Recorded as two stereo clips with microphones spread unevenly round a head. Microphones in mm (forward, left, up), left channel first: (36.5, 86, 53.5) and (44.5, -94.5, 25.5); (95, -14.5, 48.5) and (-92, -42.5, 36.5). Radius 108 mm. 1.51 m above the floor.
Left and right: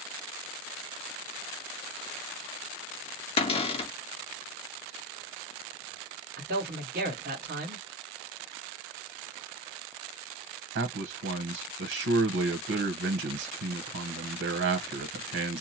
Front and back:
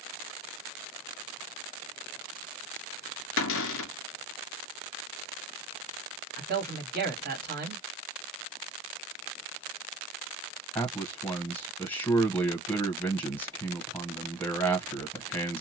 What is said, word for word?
I fell from a garret that time. Hapless ones, assuredly a bitter vengeance came upon them thereafter at the hands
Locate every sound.
3.4 s a cupboard door: 30° left, 0.6 m
6.4 s a man speaking: 135° right, 1.5 m
10.8 s a man speaking: 70° right, 0.9 m